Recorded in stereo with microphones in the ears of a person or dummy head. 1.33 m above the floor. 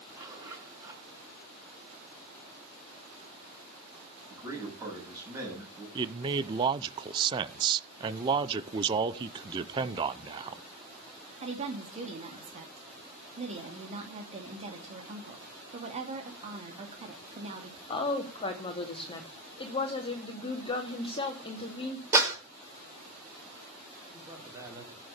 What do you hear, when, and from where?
0.1 s a zipper: 20° right (ahead or behind), 9.5 m
4.3 s a man speaking: 20° right (ahead or behind), 9.5 m
6.0 s a man speaking: 20° right (ahead or behind), 0.6 m
11.4 s a woman speaking: 40° right (ahead or behind), 2.5 m
17.9 s a woman speaking: 30° left (ahead or behind), 3 m
22.1 s a clap: 10° right (ahead or behind), 4 m
24.1 s a man speaking: 20° right (ahead or behind), 3.5 m